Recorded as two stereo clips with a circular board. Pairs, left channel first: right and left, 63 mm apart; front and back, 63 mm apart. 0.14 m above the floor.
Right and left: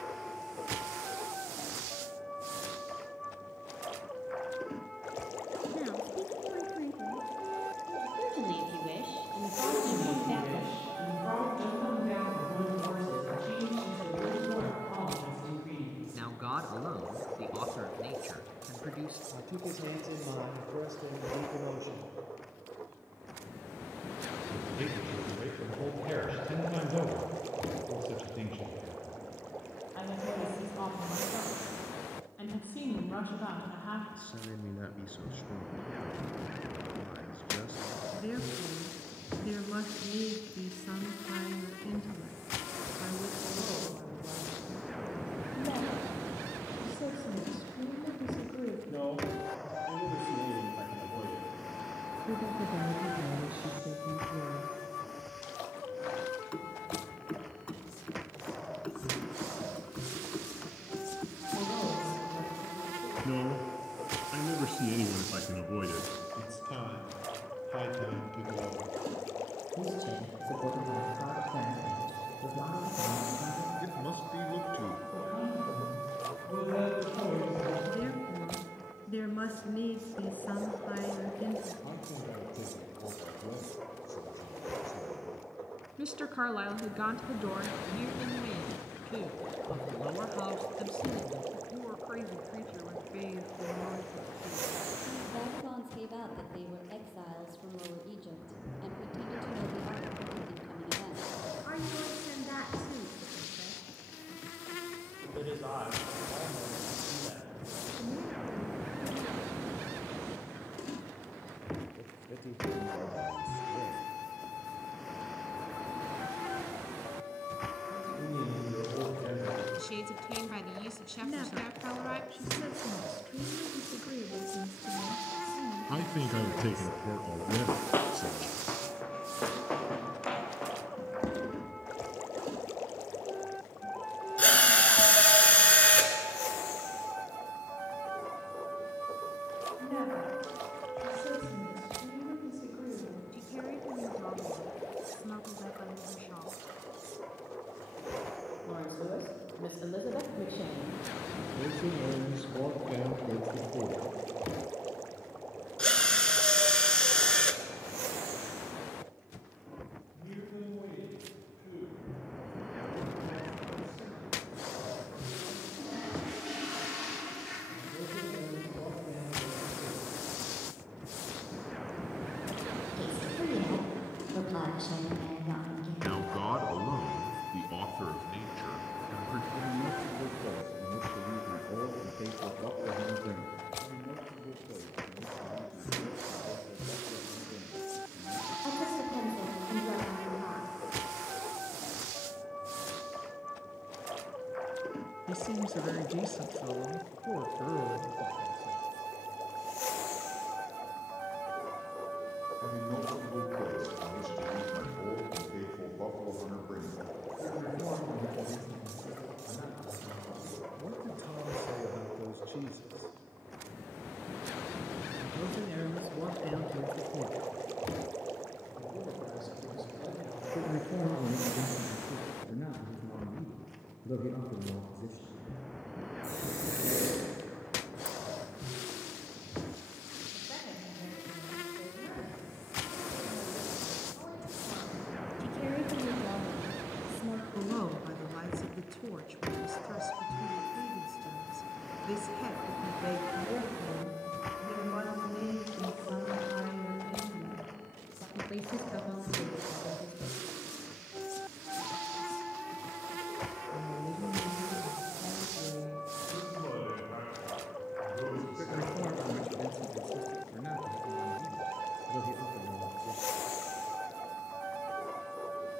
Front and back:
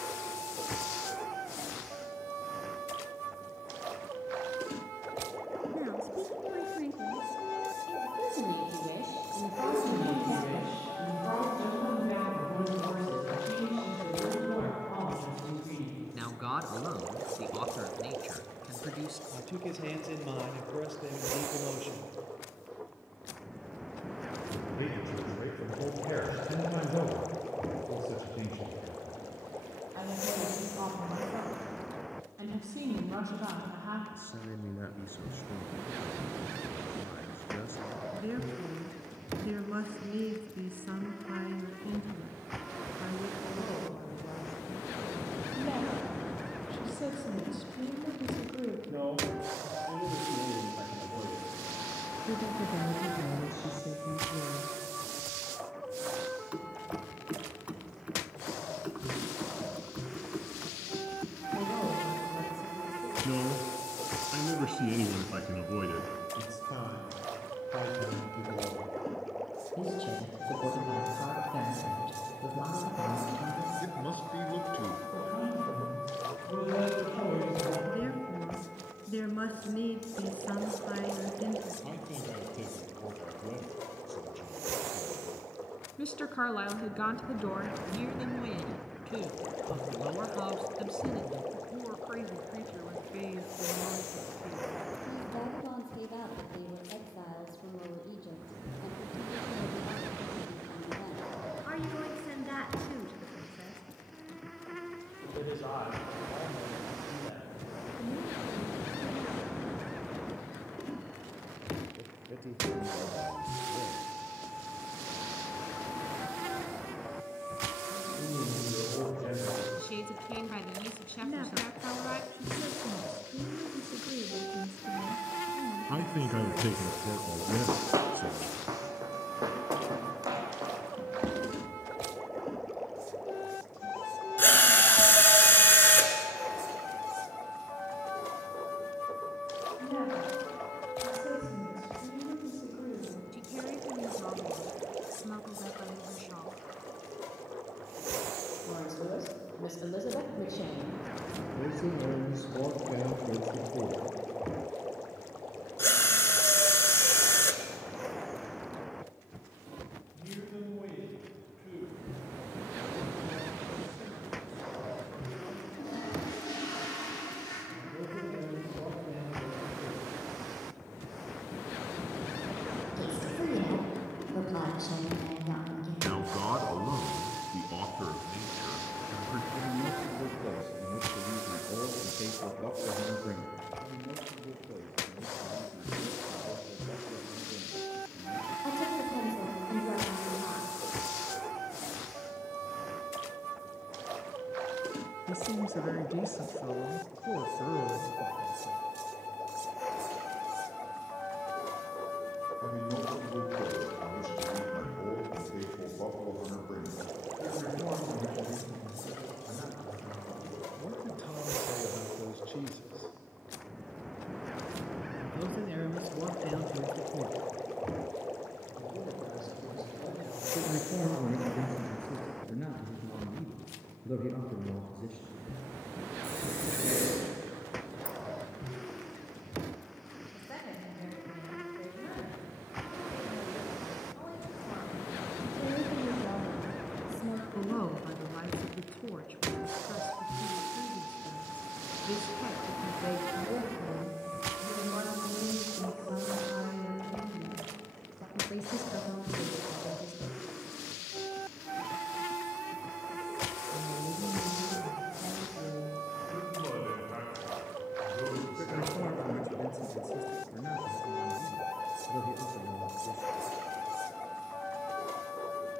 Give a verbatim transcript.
Alone, the author of nature, can produce. I took his hands in mine and pressed them in deep emotion. Jesus was raped from the whole parish ten times over. What such a thing should happen? I have heard this often myself, and have seen him rush about in a habit. Sorry may not be so strong. Just... Therefore, there must needs be some kind of intellect by which all are watched. Never. No, I never see anything if I can avoid it. Put up the bag again as she said these words. No, I never see anyone if I can avoid it. It's time. High time to go over. Please check the bottom right side of dancing. The last time it must be looked to. Therefore, there must needs be some higher intellect. I think I'd take it for Mister Carlyle had gone to the door nearly when, too, of the lower house obscenity. The poor crazy creature was bathed in nonsense. Vagabonds gave out that they were exiles from Lower Egypt, and are you going to send that too, Princess? It is I. Shades obtained by the use of Shepard's tactile right. I think I have taken a part already. Miss Elizabeth McShane. Rachel Williams walked down towards the floor. Hear them waiting, too. Rachel Williams walked down towards the floor. Replied Shane and not Now God alone, the author of nature, in much of the place in which the reason all and faithful Doctor Henry Brinker. In much of the place in which the reason all and faithful Doctor Henry Brinker. I took the pencil and wrote on the line. He seems a very decent fellow. Poor girl. I mean, much of the place in which the reason all and faithful Buffalo Hunter Brinker. Every one of them. What did Tom say about those cheeses? Rose and Aramis walked down towards the court. The reform or intervention of the court are not his non-legal, though he offered no opposition. Below by the lights of the torch were discussed between the previous ones. This had to convey to Wolfman the one needs in some higher meaning. Second basis government is the business. And the living meaning of the category. The reform on which Vincent insisted were not his non-legal, though he offered no opposition.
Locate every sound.
5.7 s a woman speaking: 165° right, 1.6 m; by 8.1 s 85° right, 3 m
8.2 s a woman speaking: 160° left, 3.5 m
9.6 s a woman speaking: 10° right, 10 m
16.1 s a man speaking: 105° left, 1.4 m
19.3 s a man speaking: 95° left, 3 m
24.5 s a man speaking: 15° left, 3.5 m
29.9 s a woman speaking: 150° right, 5 m
34.1 s a man speaking: 30° right, 1.5 m
38.1 s a woman speaking: 155° right, 1.6 m
43.4 s a woman speaking: 20° left, 5.5 m
45.5 s a woman speaking: 90° right, 4.5 m
48.9 s a man speaking: 140° right, 4.5 m
52.3 s a woman speaking: 30° left, 2 m
56.5 s keys jangling: 135° right, 1.1 m
61.5 s a woman speaking: 90° right, 7.5 m
63.2 s a man speaking: 140° left, 1.3 m
66.4 s a man speaking: 5° right, 4 m
69.8 s a man speaking: 70° right, 5 m
73.8 s a man speaking: 50° right, 2 m
75.1 s a man speaking: 15° right, 9.5 m
77.9 s a woman speaking: 45° right, 2 m
81.8 s a man speaking: 85° right, 3.5 m
86.0 s a woman speaking: 45° left, 1.1 m
87.9 s a man speaking: 130° right, 1.1 m
91.5 s a woman speaking: 135° left, 1.1 m
95.0 s a woman speaking: 5° left, 4 m
101.6 s a woman speaking: 70° right, 2 m
105.2 s a man speaking: 20° left, 4.5 m
108.0 s a woman speaking: 35° left, 3 m
112.0 s a man speaking: 135° right, 2 m
117.9 s a man speaking: 35° right, 6 m
119.8 s a woman speaking: 15° right, 1.1 m
121.2 s a woman speaking: 175° left, 1.5 m
125.9 s a man speaking: 165° left, 1.2 m
127.5 s running footsteps: 130° right, 1.6 m; by 130.8 s 170° right, 5.5 m
131.0 s a drawer: 115° right, 3.5 m
134.4 s a drill: 35° right, 2 m
139.8 s a woman speaking: 5° left, 8.5 m
143.3 s a woman speaking: 90° right, 1.4 m
148.7 s a woman speaking: 25° right, 5 m
151.3 s a man speaking: 15° left, 4 m
155.8 s a drill: 20° right, 1.1 m
160.1 s a man speaking: 85° right, 8.5 m
165.8 s a toilet flushing: straight ahead, 8.5 m
167.7 s a man speaking: 110° right, 6.5 m
173.0 s a woman speaking: 15° right, 6 m
176.0 s a man speaking: 170° left, 1.6 m
179.5 s a man speaking: 95° left, 2.5 m
183.8 s a man speaking: 150° right, 3 m
188.6 s a woman speaking: 25° right, 6 m
195.3 s a woman speaking: 10° right, 1.4 m
197.3 s a man speaking: 20° left, 1.4 m
202.6 s a man speaking: straight ahead, 5.5 m
207.4 s a man speaking: 105° right, 8.5 m
210.8 s a man speaking: 65° left, 2.5 m
215.1 s a man speaking: 135° left, 2.0 m
218.7 s a man speaking: straight ahead, 6.5 m
220.5 s a man speaking: 70° right, 2.5 m
226.2 s a zipper: 55° right, 9 m
228.1 s keys jangling: 20° right, 0.7 m
230.3 s a woman speaking: 55° right, 6 m
235.4 s a woman speaking: 5° left, 3 m
237.6 s a woman speaking: 10° right, 1.7 m
243.3 s a woman speaking: 170° left, 7.5 m
248.3 s a woman speaking: 25° right, 2.5 m
253.7 s a woman speaking: 10° left, 3 m
256.3 s a man speaking: 80° right, 7 m
258.6 s a man speaking: 15° right, 2.5 m